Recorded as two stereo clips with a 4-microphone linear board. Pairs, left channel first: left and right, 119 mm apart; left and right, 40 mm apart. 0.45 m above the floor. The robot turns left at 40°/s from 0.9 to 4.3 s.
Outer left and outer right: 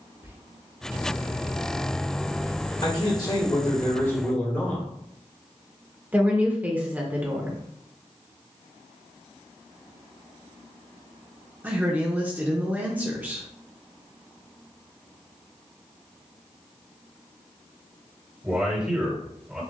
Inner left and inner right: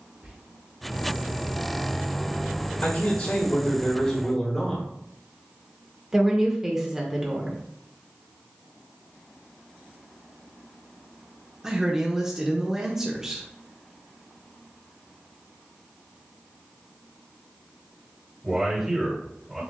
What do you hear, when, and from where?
0.2 s whispering: 20° right (ahead or behind), 0.7 m
2.8 s a man speaking: 100° left, 1.4 m; by 4.8 s 40° left, 1.4 m
6.1 s a woman speaking: 15° right (ahead or behind), 1.0 m
11.6 s a man speaking: 15° right (ahead or behind), 0.7 m
18.4 s a man speaking: 5° right (ahead or behind), 1.6 m